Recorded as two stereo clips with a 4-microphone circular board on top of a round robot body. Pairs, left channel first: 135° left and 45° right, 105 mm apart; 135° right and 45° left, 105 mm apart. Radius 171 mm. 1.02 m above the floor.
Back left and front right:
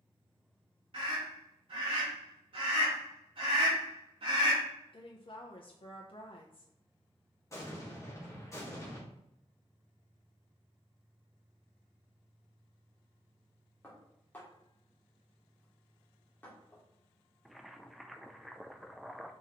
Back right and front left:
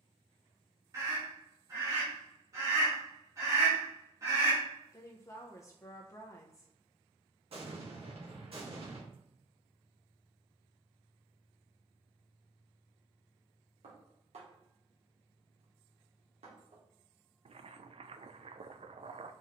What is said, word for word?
Getting flowers for our brides.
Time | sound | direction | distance
0.9 | a scream | 15° right | 4.5 m
4.9 | a woman speaking | 165° left | 1.2 m
7.5 | an explosion | 75° left | 2.5 m
13.8 | dishes clattering | 60° left | 2.5 m
17.4 | boiling | 45° left | 0.7 m